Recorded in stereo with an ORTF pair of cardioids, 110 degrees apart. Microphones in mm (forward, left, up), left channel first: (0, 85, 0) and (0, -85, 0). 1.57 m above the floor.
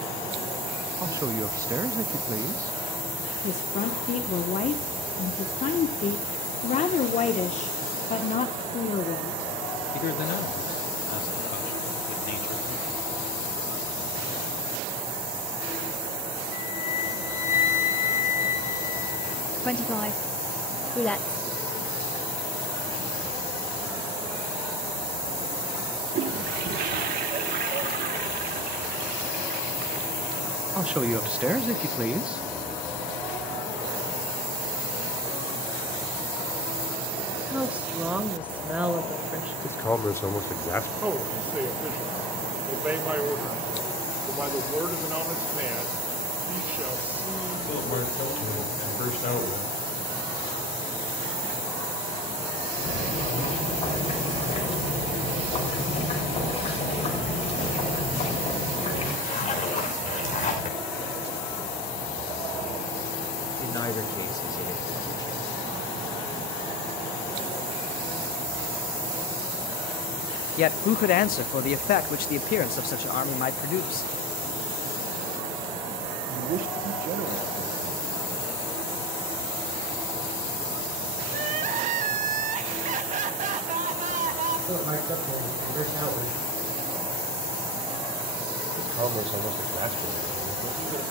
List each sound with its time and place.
1.0 s a man speaking: 20° right, 0.6 m
3.4 s a woman speaking: 45° left, 1.5 m
9.9 s a man speaking: 60° left, 0.9 m
16.5 s a flute: 50° left, 5 m
19.6 s a woman speaking: 5° left, 0.5 m
26.1 s a toilet flushing: 70° right, 1.6 m
30.8 s a man speaking: 5° right, 1.1 m
37.5 s a woman speaking: 10° right, 1.9 m
39.6 s a man speaking: 15° left, 1.2 m
41.0 s a man speaking: 10° right, 2 m
47.7 s a man speaking: 50° left, 5.5 m
52.8 s boiling: 35° left, 7.5 m
59.2 s a zipper: 45° left, 6 m
63.6 s a man speaking: 20° left, 2.5 m
70.6 s a man speaking: 60° left, 0.6 m
76.3 s a man speaking: 60° right, 2.0 m
81.3 s crying: 50° right, 1.8 m
84.7 s a man speaking: 25° right, 4.5 m
88.8 s a man speaking: 35° right, 2 m